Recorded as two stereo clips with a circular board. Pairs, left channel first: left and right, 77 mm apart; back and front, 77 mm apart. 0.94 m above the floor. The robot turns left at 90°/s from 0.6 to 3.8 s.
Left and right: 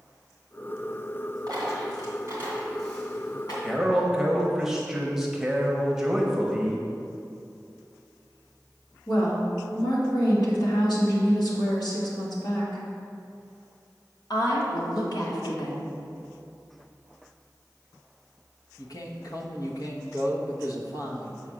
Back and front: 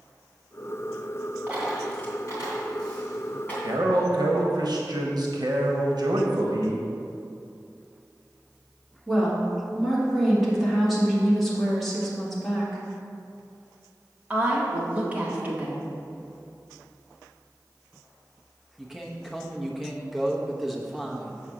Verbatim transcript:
Carol, carol, Christians, carol joyfully. Well, Mark Vrain took the house in Geneva Square six months back. I will look after them. You can't come and you can't go, but there's a fine.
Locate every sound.
1.5 s a dropped coin: 65° right, 2.5 m; by 3.5 s 105° left, 2.5 m
3.6 s a man speaking: 5° left, 0.9 m; by 6.9 s 5° right, 0.9 m
9.1 s a woman speaking: 90° left, 2 m
14.3 s a woman speaking: 70° left, 1.6 m
18.8 s a man speaking: 85° left, 1.1 m